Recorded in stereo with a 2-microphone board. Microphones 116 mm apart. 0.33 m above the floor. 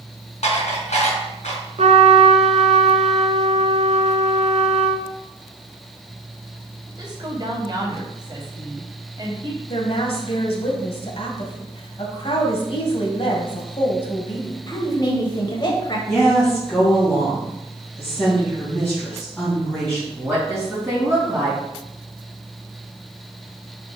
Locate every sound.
0.4 s dishes clattering: 75° left (ahead or behind), 2 m
1.8 s a trumpet: 75° right (ahead or behind), 0.7 m
6.9 s a woman speaking: 35° right (ahead or behind), 2.0 m
9.7 s a woman speaking: 55° left (ahead or behind), 1.6 m
14.7 s a woman speaking: 40° left (ahead or behind), 1.7 m
16.1 s a woman speaking: 10° left (ahead or behind), 3 m
20.2 s a woman speaking: 25° right (ahead or behind), 3.5 m